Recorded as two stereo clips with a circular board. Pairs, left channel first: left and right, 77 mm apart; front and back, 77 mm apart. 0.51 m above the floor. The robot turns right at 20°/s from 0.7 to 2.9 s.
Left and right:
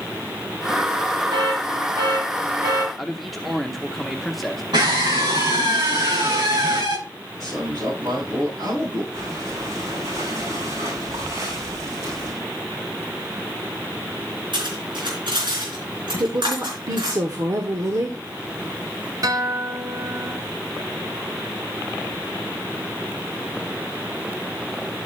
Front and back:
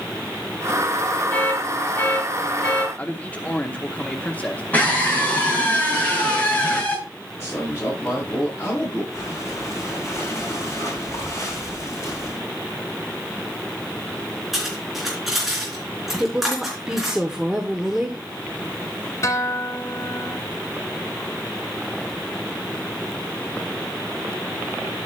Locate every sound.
1.3 s an alarm: 70° right, 6 m; by 2.9 s 40° right, 6 m
3.0 s a man speaking: 5° left, 0.9 m
4.7 s a scream: 70° right, 7 m
7.4 s a man speaking: 60° right, 8.5 m
9.1 s breathing: 50° right, 6 m
14.5 s cutlery clinking: 95° right, 3.5 m
16.1 s a woman speaking: 105° right, 1.1 m
19.2 s a guitar: 50° right, 1.2 m